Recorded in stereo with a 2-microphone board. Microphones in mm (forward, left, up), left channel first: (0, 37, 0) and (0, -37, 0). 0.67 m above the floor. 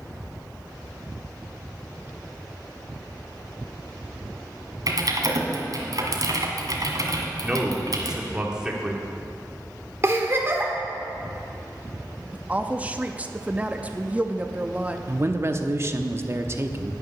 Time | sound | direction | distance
4.9 | typing on a keyboard | 55° right (ahead or behind) | 1.6 m
7.4 | a man speaking | 10° right (ahead or behind) | 1.9 m
10.0 | a giggle | 35° right (ahead or behind) | 1.5 m
12.3 | a woman speaking | 20° right (ahead or behind) | 0.6 m
15.1 | a man speaking | 35° right (ahead or behind) | 0.8 m